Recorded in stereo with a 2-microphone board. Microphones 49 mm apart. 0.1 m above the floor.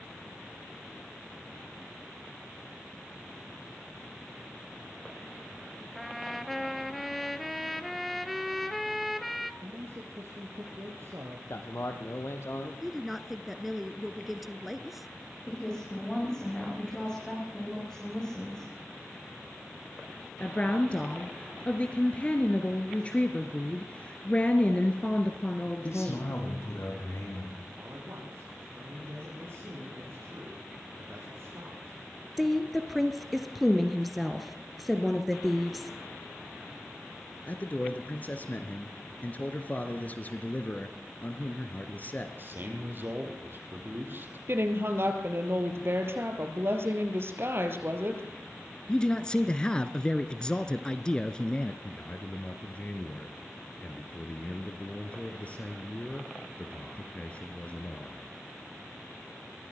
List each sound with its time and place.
6.0 s a trumpet: centre (ahead or behind), 1.1 m
9.6 s a man speaking: 60° right (ahead or behind), 3 m
11.5 s a man speaking: 60° left (ahead or behind), 3.5 m
12.8 s a woman speaking: centre (ahead or behind), 1.1 m
15.5 s a woman speaking: 15° left (ahead or behind), 9.5 m
20.4 s a woman speaking: 25° left (ahead or behind), 1.8 m
25.8 s a man speaking: 60° left (ahead or behind), 6.5 m
27.8 s a man speaking: 55° right (ahead or behind), 6 m
32.4 s a woman speaking: centre (ahead or behind), 1.8 m
37.5 s a man speaking: 35° left (ahead or behind), 2.0 m
42.4 s a man speaking: 45° right (ahead or behind), 4 m
44.5 s a woman speaking: 50° right (ahead or behind), 3 m
48.9 s a man speaking: 15° left (ahead or behind), 1.1 m
51.8 s a man speaking: 25° left (ahead or behind), 1.9 m